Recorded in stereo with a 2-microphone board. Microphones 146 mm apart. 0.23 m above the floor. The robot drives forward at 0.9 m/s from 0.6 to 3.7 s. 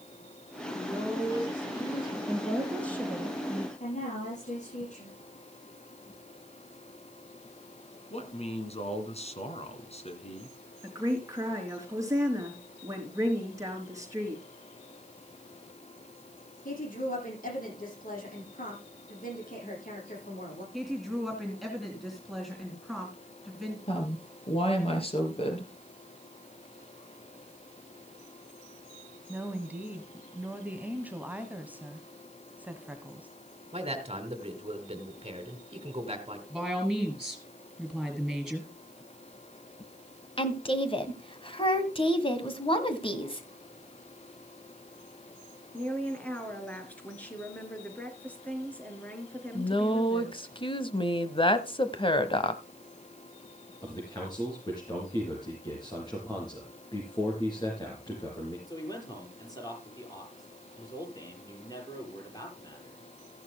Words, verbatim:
Invisible sugar and now Esther's future. What means all this sorrow? Said he. A great cry of Hosanna went ringing down the street. Katie drew up in evident displeasure and prompt to vindicate her character for more. Katie drew up in evident displeasure and prompt to vindicate. Um, why am I so good? No, indeed, nor the angel either, sir, said Freckles. By that time, the bridge will have been repaired, and you can go back by... By all means, replied the Major. And David, her David, was one of these. Nearly an hour elapsed when she remembered the breakfast things and rang for them to No, excuse me, that's a paradox. Of the counsels which Don Quixote gave Sancho Panza before he set out to govern me. So he went home and set off with the ox. His old dame knew never a word about the matter.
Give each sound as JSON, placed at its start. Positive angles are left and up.
{"t": 0.7, "sound": "a woman speaking", "side_deg": 20, "distance_m": 7.0}
{"t": 2.3, "sound": "a woman speaking", "side_deg": 10, "distance_m": 5.5}
{"t": 3.8, "sound": "a woman speaking", "side_deg": 55, "distance_m": 7.5}
{"t": 8.1, "sound": "a man speaking", "side_deg": 45, "distance_m": 2.5}
{"t": 10.8, "sound": "a woman speaking", "side_deg": -20, "distance_m": 4.0}
{"t": 16.6, "sound": "a woman speaking", "side_deg": 70, "distance_m": 8.5}
{"t": 20.7, "sound": "a woman speaking", "side_deg": 0, "distance_m": 2.5}
{"t": 23.9, "sound": "a woman speaking", "side_deg": 40, "distance_m": 4.5}
{"t": 29.3, "sound": "a woman speaking", "side_deg": -10, "distance_m": 1.6}
{"t": 33.7, "sound": "a man speaking", "side_deg": -35, "distance_m": 1.9}
{"t": 36.5, "sound": "a woman speaking", "side_deg": 0, "distance_m": 4.5}
{"t": 40.4, "sound": "a woman speaking", "side_deg": 35, "distance_m": 1.8}
{"t": 45.7, "sound": "a woman speaking", "side_deg": 10, "distance_m": 3.0}
{"t": 49.5, "sound": "a woman speaking", "side_deg": 35, "distance_m": 1.1}
{"t": 53.8, "sound": "a man speaking", "side_deg": 30, "distance_m": 4.0}
{"t": 58.7, "sound": "a man speaking", "side_deg": 25, "distance_m": 6.0}